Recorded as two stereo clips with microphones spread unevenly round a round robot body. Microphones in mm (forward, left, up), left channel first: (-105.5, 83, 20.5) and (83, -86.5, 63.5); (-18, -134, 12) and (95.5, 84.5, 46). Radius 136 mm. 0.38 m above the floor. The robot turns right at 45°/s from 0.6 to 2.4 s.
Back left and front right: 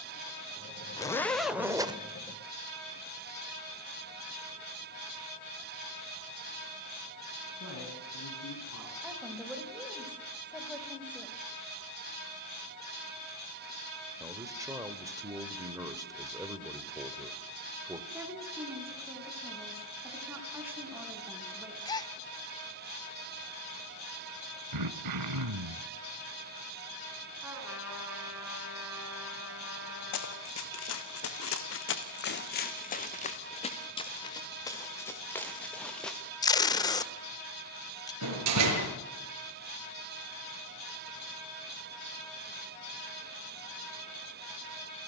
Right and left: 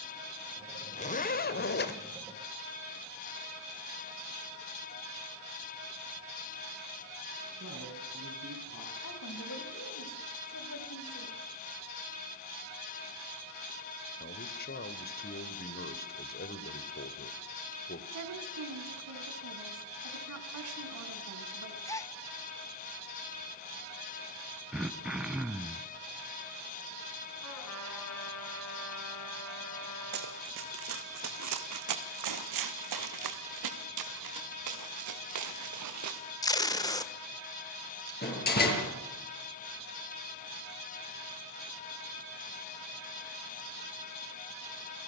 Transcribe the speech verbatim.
Ai, quando bonitinho. Sabe o que aconteceu? Now this child was too old to be nursed, as everybody told her. For Germany's being used for educators, but it's not personally ordered them to rape.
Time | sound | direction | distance
1.0 | a zipper | 160° right | 1.4 m
7.6 | a man speaking | 115° left | 5.5 m
9.0 | a woman speaking | 130° right | 3 m
14.2 | a man speaking | 125° right | 1.8 m
18.1 | a woman speaking | 45° left | 4 m
21.9 | a gasp | 175° right | 0.9 m
24.7 | throat clearing | 25° right | 0.9 m
27.4 | a trumpet | 125° right | 6 m
30.1 | running footsteps | 115° left | 2 m
36.4 | tape being pulled | 170° right | 1.3 m
38.2 | a door slam | 65° right | 6 m